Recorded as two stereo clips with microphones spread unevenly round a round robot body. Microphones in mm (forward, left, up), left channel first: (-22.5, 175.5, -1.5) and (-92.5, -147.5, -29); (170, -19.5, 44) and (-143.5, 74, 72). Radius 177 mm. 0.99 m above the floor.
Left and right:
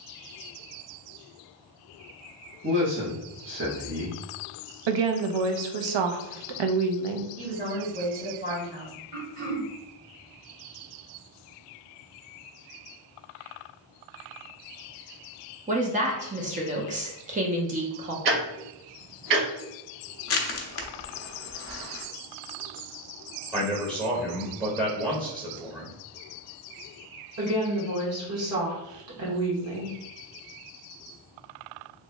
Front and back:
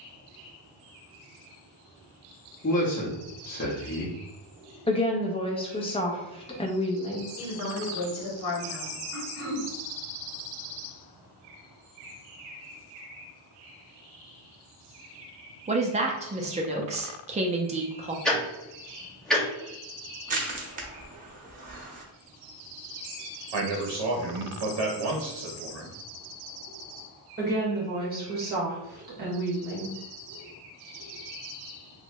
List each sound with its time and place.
2.6 s a man speaking: 65° right, 0.9 m
4.9 s a woman speaking: 90° right, 0.6 m
7.4 s a woman speaking: 30° right, 1.2 m
9.1 s throat clearing: 140° right, 1.7 m
15.7 s a woman speaking: 135° right, 0.6 m
18.2 s ticking: 100° right, 1.3 m
20.3 s crushing: 110° left, 0.6 m
23.5 s a man speaking: 175° right, 0.8 m
27.4 s a woman speaking: 135° right, 1.4 m